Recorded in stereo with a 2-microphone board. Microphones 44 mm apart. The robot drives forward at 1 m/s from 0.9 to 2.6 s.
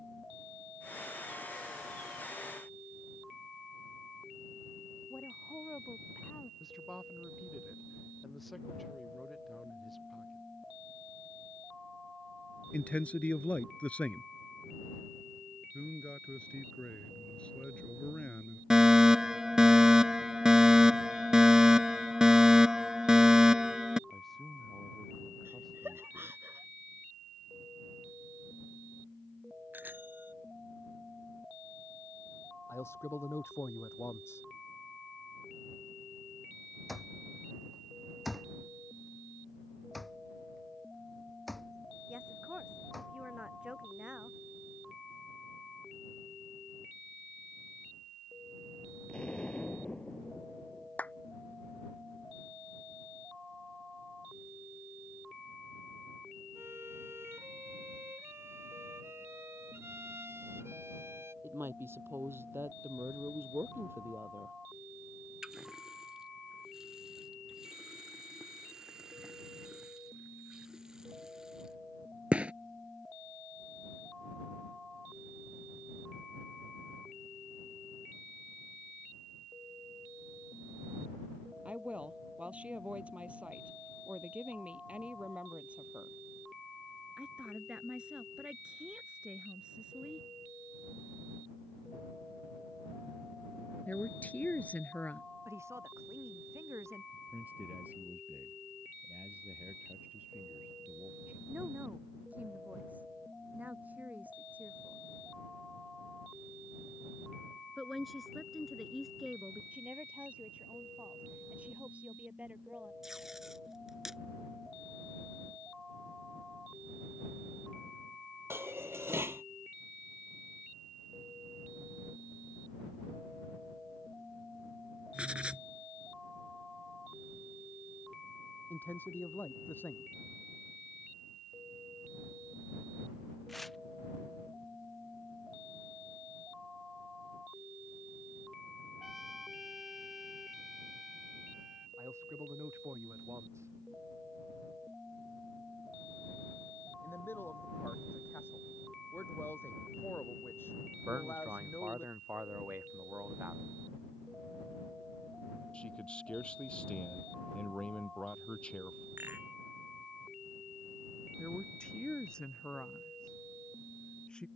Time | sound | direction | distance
5.1 | a woman speaking | 35° left (ahead or behind) | ?
6.6 | a man speaking | centre (ahead or behind) | ?
12.7 | a man speaking | 30° left (ahead or behind) | ?
15.7 | a man speaking | 25° left (ahead or behind) | ?
18.7 | a fire alarm | 15° right (ahead or behind) | ?
24.1 | a man speaking | centre (ahead or behind) | ?
25.4 | laughter | 60° right (ahead or behind) | ?
29.7 | a bicycle bell | 45° right (ahead or behind) | ?
32.7 | a man speaking | 70° left (ahead or behind) | ?
36.9 | an alarm clock | 5° left (ahead or behind) | ?
42.1 | a woman speaking | 20° right (ahead or behind) | ?
49.1 | an explosion | 20° left (ahead or behind) | ?
51.0 | a clap | 35° left (ahead or behind) | ?
56.5 | a violin | 65° right (ahead or behind) | ?
61.4 | a woman speaking | 60° right (ahead or behind) | ?
65.4 | a running tap | 15° right (ahead or behind) | ?
72.3 | a gunshot | 25° right (ahead or behind) | ?
81.7 | a woman speaking | 25° right (ahead or behind) | ?
87.2 | a woman speaking | 20° right (ahead or behind) | ?
93.9 | a woman speaking | 35° left (ahead or behind) | ?
95.5 | a woman speaking | 80° right | ?
97.1 | a man speaking | 40° right (ahead or behind) | ?
101.5 | a woman speaking | 40° right (ahead or behind) | ?
107.8 | a woman speaking | centre (ahead or behind) | ?
109.7 | a woman speaking | 30° right (ahead or behind) | ?
113.0 | tape being pulled | 10° right (ahead or behind) | ?
118.5 | dishes clattering | 60° right (ahead or behind) | ?
125.1 | writing | 25° right (ahead or behind) | ?
128.7 | a man speaking | 45° left (ahead or behind) | ?
133.5 | tearing paper | centre (ahead or behind) | ?
139.0 | a trumpet | 5° right (ahead or behind) | ?
142.0 | a man speaking | 80° right | ?
147.0 | a man speaking | 50° left (ahead or behind) | ?
151.1 | a man speaking | 50° right (ahead or behind) | ?
155.7 | a man speaking | 25° left (ahead or behind) | ?
159.2 | a rattle | 50° right (ahead or behind) | ?
161.4 | a woman speaking | 20° left (ahead or behind) | ?